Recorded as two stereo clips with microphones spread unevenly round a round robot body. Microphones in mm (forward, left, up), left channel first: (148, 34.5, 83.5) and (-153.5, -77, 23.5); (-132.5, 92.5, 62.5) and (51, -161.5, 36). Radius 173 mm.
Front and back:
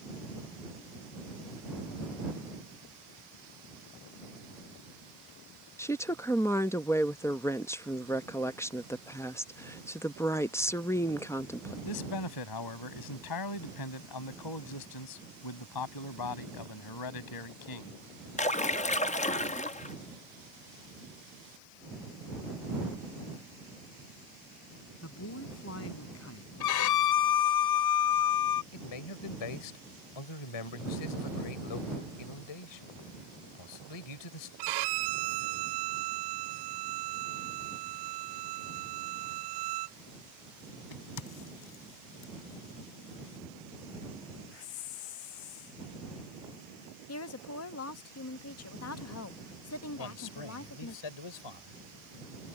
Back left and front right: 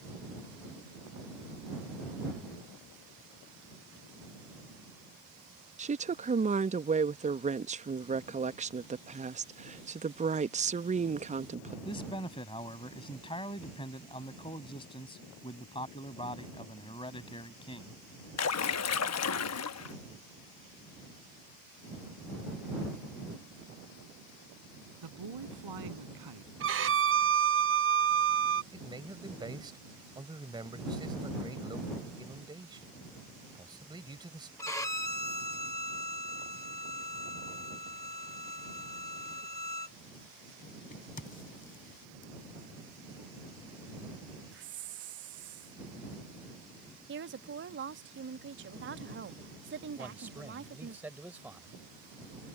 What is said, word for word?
She took her mind away with a wrench from the recollection of the past to the bright, serene contemplation. This benefit, however, is entirely dependent on the coexistence with the popular body of an hereditary king. The boy flying the kite. It may have been based on the remembrances of a great local inundation, possibly due to the... Here is a poor, lost human creature without a home, slipping back into life with no... said to his father,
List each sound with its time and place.
5.8 s a woman speaking: 75° right
11.8 s a man speaking: 50° left
18.4 s a splash: 95° left
25.0 s a man speaking: 30° right
26.6 s a violin: straight ahead
28.7 s a man speaking: 25° left
34.6 s a violin: 155° right
40.9 s a crack: 60° left
44.5 s a hiss: 5° left
47.1 s a woman speaking: 20° right
50.0 s a man speaking: 30° left